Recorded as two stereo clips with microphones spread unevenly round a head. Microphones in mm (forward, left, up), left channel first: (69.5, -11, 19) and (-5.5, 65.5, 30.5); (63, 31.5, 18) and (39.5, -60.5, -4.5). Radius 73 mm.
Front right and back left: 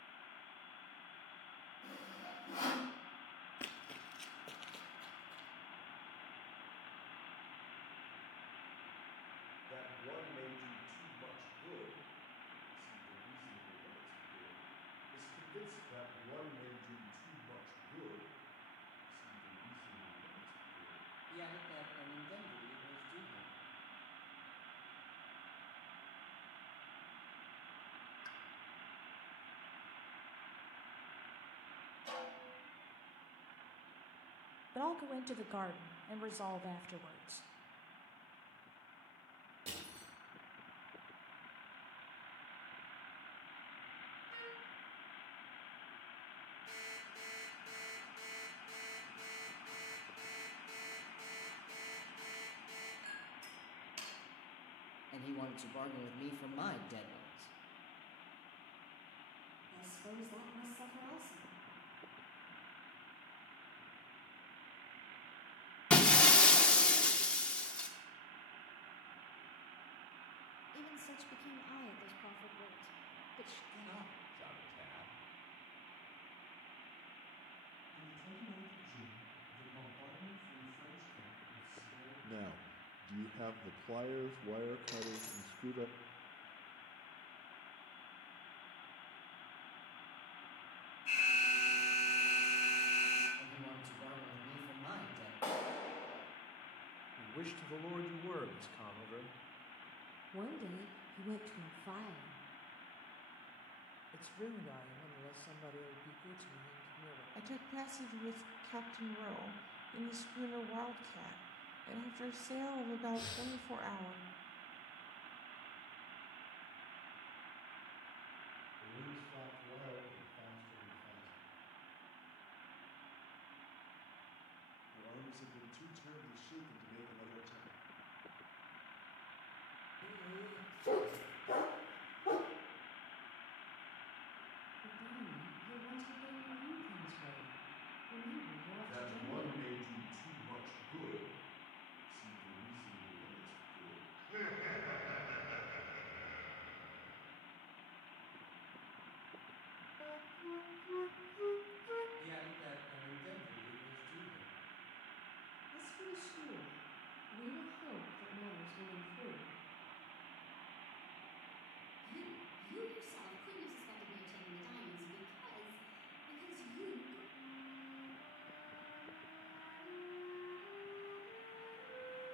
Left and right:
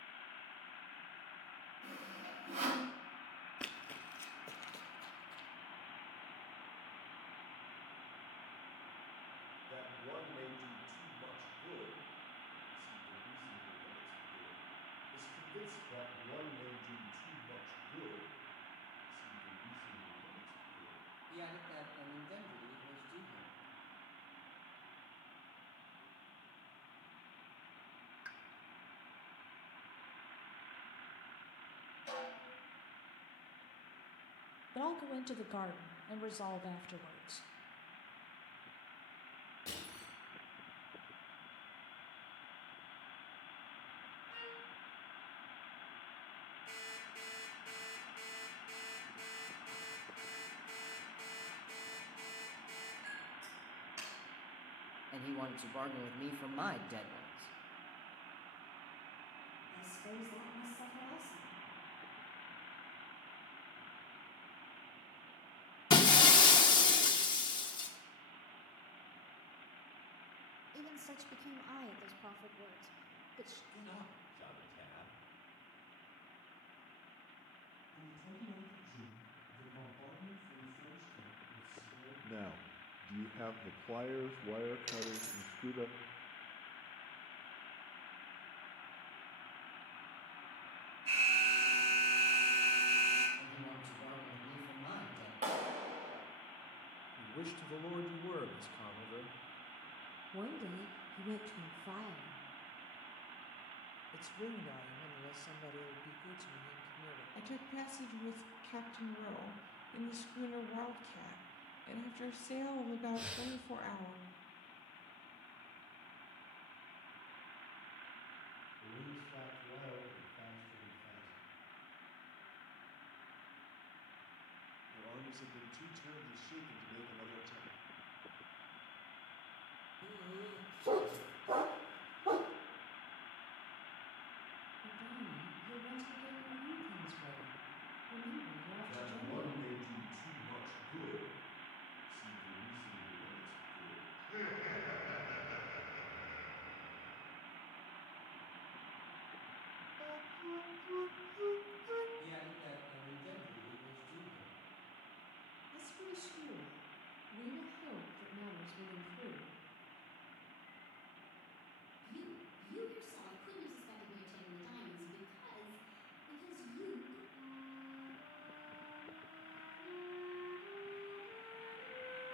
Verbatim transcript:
That one may do too much good, see the reasonable limits of good, is convinced that one may do too much good, see the reasonable limits of good. He added that an indemnity was due him. But I'll go into the garden and resolve afterwards. And he wanted to bargain with me for my dead ones. I suppose that must suffer also. Even such became I at those proffered words. But sh- Get up, Zartan. On the twenty-ninth of June, the bombardment from the French camp was spared. Now, do you have the pliers, wire cutters, and screwdriver? And you want to bargain with me for my debt? You wish to the Lord you were, Miss Conover. One day, he went to a fire. It's very dying unless somebody will be good to me and commute it. I took passage with Captain Rowe in the schooner Wildcat, and after a sail of about twenty-four hours, the wind stopped well and faster and faster. Her arms had been too terribly shaken to make another attempt. That one may do too much good, see the reasonable limits of good. He added that an indemnity was due him. As for the school, we will hope that matters will improve. You, you yourself couldn't have suspected me of taking the diamonds because, because you...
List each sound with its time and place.
1.8 s sawing: 120° right, 3 m
3.6 s running footsteps: 20° left, 1.1 m; by 5.5 s 65° left, 1.7 m
9.7 s a man speaking: 140° right, 3 m
15.9 s a man speaking: 100° left, 4 m
21.3 s a man speaking: 105° right, 1.3 m
28.2 s a pop: 55° right, 0.9 m
32.1 s a snare drum: 110° left, 5 m
34.8 s a woman speaking: 65° left, 0.7 m
39.7 s crushing: 120° left, 4 m
44.3 s a trumpet: 125° left, 3.5 m
46.7 s an alarm clock: 160° right, 2.0 m
53.0 s a clink: 175° right, 1.6 m
55.1 s a man speaking: 35° right, 1.0 m
59.7 s a woman speaking: 90° left, 1.8 m
65.9 s breaking glass: 35° left, 1.3 m
70.7 s a woman speaking: 65° right, 1.0 m
73.7 s a man speaking: 75° left, 2.5 m
77.9 s a man speaking: 70° left, 5.5 m
82.2 s a man speaking: 175° right, 0.5 m
84.9 s a dropped coin: 140° right, 1.4 m
91.1 s an alarm: 95° right, 2 m
93.4 s a man speaking: 75° left, 4.5 m
95.4 s a clap: 120° right, 3 m
97.2 s a man speaking: 30° left, 1.2 m
100.3 s a woman speaking: 150° right, 1.0 m
104.1 s a woman speaking: 25° left, 1.0 m
107.3 s a woman speaking: 70° left, 1.1 m
113.2 s breathing: 45° right, 0.9 m
118.8 s a man speaking: 100° left, 5 m
124.9 s a man speaking: 65° right, 1.7 m
130.0 s a dog barking: 70° right, 1.0 m
134.8 s a woman speaking: 125° right, 2.5 m
138.9 s a man speaking: 80° left, 6 m
144.2 s laughter: 95° left, 3 m
150.0 s a flute: 105° right, 0.6 m
152.2 s a man speaking: 85° left, 6 m
155.7 s a woman speaking: 120° right, 2.5 m
162.0 s a woman speaking: 70° left, 4 m
167.3 s a flute: 90° right, 1.8 m